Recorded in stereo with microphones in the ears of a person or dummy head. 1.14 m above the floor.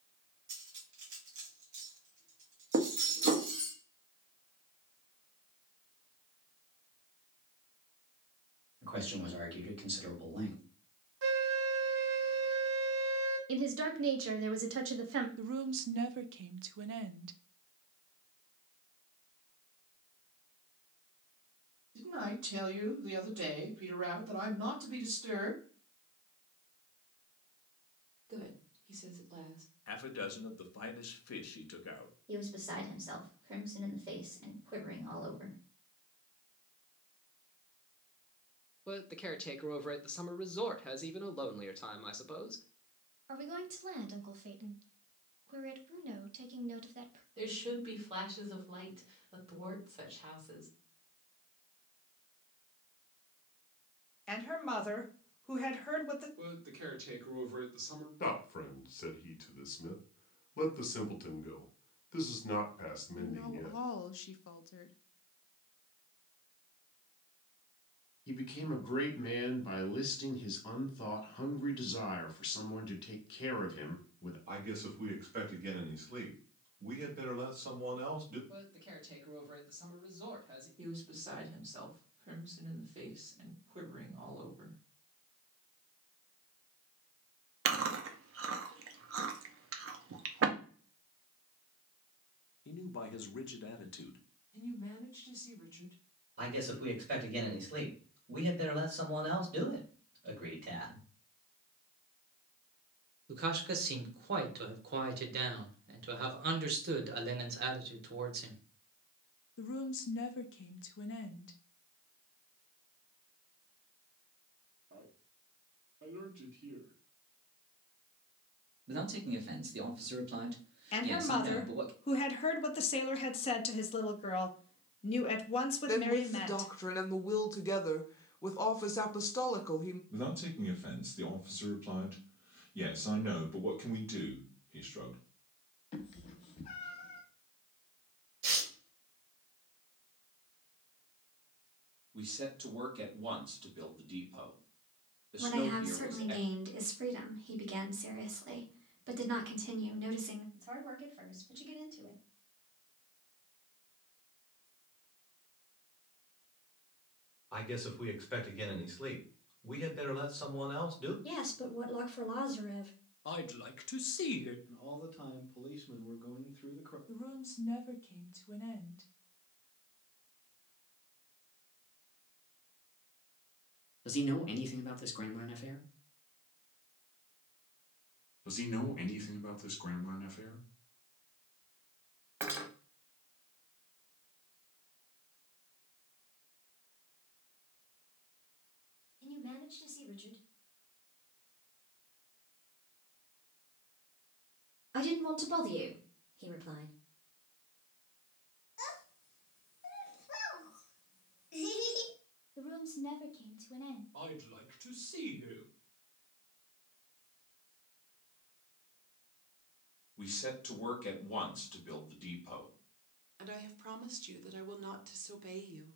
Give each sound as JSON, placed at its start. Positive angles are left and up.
{"t": 0.5, "sound": "cutlery clinking", "side_deg": -60, "distance_m": 1.2}
{"t": 2.7, "sound": "dishes clattering", "side_deg": -50, "distance_m": 1.0}
{"t": 8.8, "sound": "a man speaking", "side_deg": -25, "distance_m": 2.0}
{"t": 11.2, "sound": "a flute", "side_deg": -65, "distance_m": 0.8}
{"t": 13.5, "sound": "a woman speaking", "side_deg": -70, "distance_m": 0.7}
{"t": 15.4, "sound": "a woman speaking", "side_deg": -70, "distance_m": 0.5}
{"t": 21.9, "sound": "a man speaking", "side_deg": -70, "distance_m": 1.4}
{"t": 28.3, "sound": "a woman speaking", "side_deg": -30, "distance_m": 2.0}
{"t": 29.9, "sound": "a man speaking", "side_deg": 80, "distance_m": 0.9}
{"t": 32.3, "sound": "a woman speaking", "side_deg": -20, "distance_m": 1.9}
{"t": 38.9, "sound": "a man speaking", "side_deg": 5, "distance_m": 0.6}
{"t": 43.3, "sound": "a woman speaking", "side_deg": -45, "distance_m": 0.8}
{"t": 47.4, "sound": "a woman speaking", "side_deg": -25, "distance_m": 2.0}
{"t": 54.3, "sound": "a woman speaking", "side_deg": 5, "distance_m": 0.7}
{"t": 56.4, "sound": "a man speaking", "side_deg": -70, "distance_m": 1.6}
{"t": 58.2, "sound": "a man speaking", "side_deg": 50, "distance_m": 1.0}
{"t": 63.2, "sound": "a woman speaking", "side_deg": 75, "distance_m": 0.5}
{"t": 68.3, "sound": "a man speaking", "side_deg": 25, "distance_m": 1.0}
{"t": 74.5, "sound": "a man speaking", "side_deg": -50, "distance_m": 2.0}
{"t": 78.5, "sound": "a man speaking", "side_deg": -20, "distance_m": 2.0}
{"t": 80.8, "sound": "a woman speaking", "side_deg": -35, "distance_m": 1.9}
{"t": 87.7, "sound": "chewing", "side_deg": -65, "distance_m": 0.6}
{"t": 92.7, "sound": "a man speaking", "side_deg": 60, "distance_m": 0.8}
{"t": 94.5, "sound": "a woman speaking", "side_deg": 15, "distance_m": 1.7}
{"t": 96.4, "sound": "a man speaking", "side_deg": -40, "distance_m": 2.0}
{"t": 103.3, "sound": "a man speaking", "side_deg": -50, "distance_m": 1.0}
{"t": 109.6, "sound": "a woman speaking", "side_deg": 60, "distance_m": 0.6}
{"t": 114.9, "sound": "a man speaking", "side_deg": -55, "distance_m": 1.5}
{"t": 118.9, "sound": "a man speaking", "side_deg": -50, "distance_m": 0.9}
{"t": 120.9, "sound": "a woman speaking", "side_deg": 25, "distance_m": 0.6}
{"t": 125.9, "sound": "a woman speaking", "side_deg": 15, "distance_m": 0.6}
{"t": 130.1, "sound": "a man speaking", "side_deg": -10, "distance_m": 1.4}
{"t": 135.9, "sound": "a cat meowing", "side_deg": 40, "distance_m": 0.6}
{"t": 138.4, "sound": "tearing paper", "side_deg": -80, "distance_m": 1.2}
{"t": 142.1, "sound": "a man speaking", "side_deg": -25, "distance_m": 1.6}
{"t": 145.4, "sound": "a woman speaking", "side_deg": -60, "distance_m": 1.2}
{"t": 150.5, "sound": "a woman speaking", "side_deg": -30, "distance_m": 2.5}
{"t": 157.5, "sound": "a man speaking", "side_deg": 0, "distance_m": 1.6}
{"t": 161.2, "sound": "a woman speaking", "side_deg": 15, "distance_m": 0.7}
{"t": 163.2, "sound": "a man speaking", "side_deg": 60, "distance_m": 0.7}
{"t": 164.7, "sound": "a man speaking", "side_deg": 10, "distance_m": 1.3}
{"t": 167.1, "sound": "a woman speaking", "side_deg": 15, "distance_m": 0.8}
{"t": 174.1, "sound": "a man speaking", "side_deg": 30, "distance_m": 0.8}
{"t": 178.4, "sound": "a man speaking", "side_deg": 50, "distance_m": 1.3}
{"t": 182.4, "sound": "cutlery clinking", "side_deg": -15, "distance_m": 0.7}
{"t": 189.2, "sound": "a woman speaking", "side_deg": 20, "distance_m": 1.5}
{"t": 194.9, "sound": "a woman speaking", "side_deg": -50, "distance_m": 1.4}
{"t": 198.8, "sound": "a child speaking", "side_deg": 55, "distance_m": 1.2}
{"t": 202.6, "sound": "a woman speaking", "side_deg": 20, "distance_m": 1.3}
{"t": 204.1, "sound": "a man speaking", "side_deg": -80, "distance_m": 1.5}
{"t": 210.2, "sound": "a man speaking", "side_deg": 40, "distance_m": 1.5}
{"t": 213.4, "sound": "a woman speaking", "side_deg": -45, "distance_m": 0.8}